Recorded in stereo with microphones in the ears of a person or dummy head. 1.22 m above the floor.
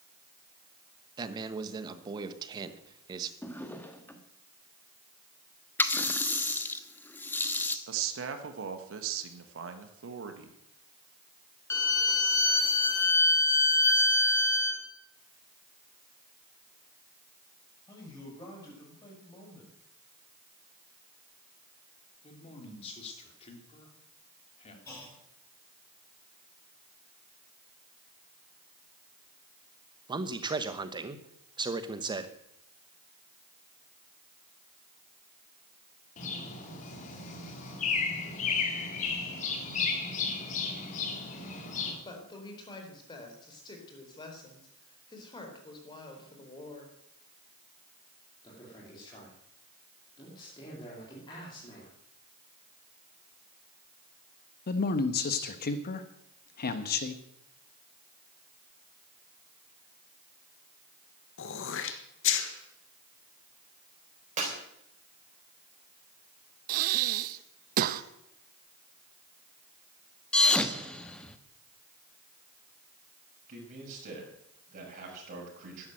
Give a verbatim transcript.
That man was then a boy of ten. His... A staff of office signifying authority. Hi, you arrived at the right moment. Good morning, Sister Cooper. Hannah. Clumsy treasure hunting, Sir Richmond said. But though he tried his best to stick to his lessons, his heart was wild for the war. Doctor Frankenstein, don't stand there like an ass, man. Good morning, Sister Cooper. Handshake. Give me instead that half-starved creature.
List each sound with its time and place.
1.2 s a man speaking: 25° right (ahead or behind), 1.3 m
3.4 s a drawer: 15° left (ahead or behind), 1.4 m
5.8 s a running tap: 10° left (ahead or behind), 1.0 m
7.9 s a man speaking: 65° right (ahead or behind), 1.7 m
11.7 s a violin: 15° left (ahead or behind), 1.9 m
17.9 s a man speaking: 20° left (ahead or behind), 6.5 m
22.2 s a man speaking: 30° left (ahead or behind), 3.5 m
24.9 s a clunk: 15° left (ahead or behind), 8.5 m
30.1 s a man speaking: 20° right (ahead or behind), 1.0 m
36.2 s a bird: 40° left (ahead or behind), 3 m
42.0 s a woman speaking: 25° left (ahead or behind), 4 m
48.4 s a man speaking: 20° left (ahead or behind), 3.5 m
54.7 s a man speaking: 50° left (ahead or behind), 1.4 m
61.4 s throat clearing: 60° left (ahead or behind), 1.4 m
64.4 s a clap: 35° right (ahead or behind), 3.5 m
66.7 s breathing: 50° right (ahead or behind), 0.7 m
70.3 s a thud: 5° left (ahead or behind), 1.0 m
73.5 s a man speaking: 45° right (ahead or behind), 6.5 m